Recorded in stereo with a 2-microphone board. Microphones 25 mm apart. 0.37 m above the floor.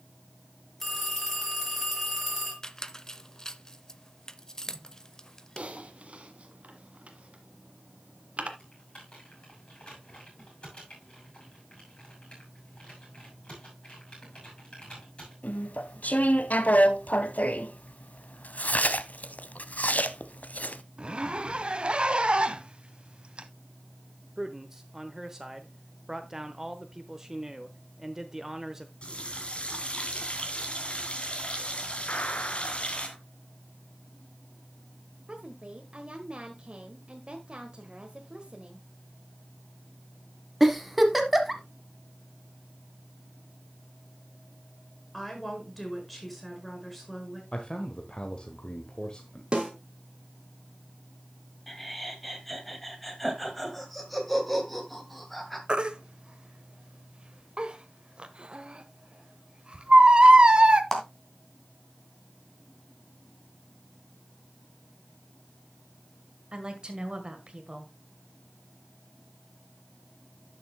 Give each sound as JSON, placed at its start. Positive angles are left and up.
{"t": 0.8, "sound": "a phone ringing", "side_deg": 15, "distance_m": 4.0}
{"t": 2.6, "sound": "a squeak", "side_deg": 25, "distance_m": 0.5}
{"t": 5.6, "sound": "typing on a keyboard", "side_deg": -55, "distance_m": 1.4}
{"t": 8.6, "sound": "typing on a keyboard", "side_deg": 45, "distance_m": 6.5}
{"t": 15.4, "sound": "chewing", "side_deg": 80, "distance_m": 0.7}
{"t": 21.0, "sound": "a zipper", "side_deg": -40, "distance_m": 0.7}
{"t": 24.4, "sound": "a man speaking", "side_deg": -10, "distance_m": 0.8}
{"t": 29.0, "sound": "a running tap", "side_deg": 45, "distance_m": 1.9}
{"t": 32.1, "sound": "a gunshot", "side_deg": 70, "distance_m": 1.1}
{"t": 35.3, "sound": "a woman speaking", "side_deg": -35, "distance_m": 1.3}
{"t": 40.6, "sound": "a giggle", "side_deg": 0, "distance_m": 1.3}
{"t": 45.1, "sound": "a woman speaking", "side_deg": 10, "distance_m": 5.0}
{"t": 47.5, "sound": "a man speaking", "side_deg": 35, "distance_m": 1.2}
{"t": 49.5, "sound": "a snare drum", "side_deg": -40, "distance_m": 3.5}
{"t": 51.7, "sound": "laughter", "side_deg": 10, "distance_m": 2.5}
{"t": 55.7, "sound": "a baby crying", "side_deg": -35, "distance_m": 0.9}
{"t": 60.9, "sound": "a clap", "side_deg": 5, "distance_m": 2.5}
{"t": 66.5, "sound": "a woman speaking", "side_deg": -30, "distance_m": 2.0}